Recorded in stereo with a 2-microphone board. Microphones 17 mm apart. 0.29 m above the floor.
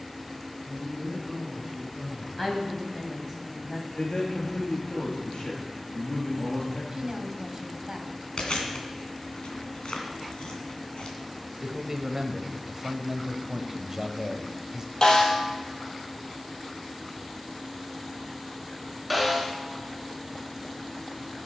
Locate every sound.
0.7 s a man speaking: 15° right (ahead or behind), 3.5 m
2.4 s a woman speaking: 10° left (ahead or behind), 1.6 m
4.0 s a man speaking: 55° left (ahead or behind), 5 m
6.9 s a woman speaking: 35° right (ahead or behind), 1.7 m
8.4 s chewing: 65° left (ahead or behind), 2 m
11.6 s a man speaking: 30° right (ahead or behind), 1.1 m
15.0 s a snare drum: 40° left (ahead or behind), 2.5 m
19.1 s a snare drum: centre (ahead or behind), 3.5 m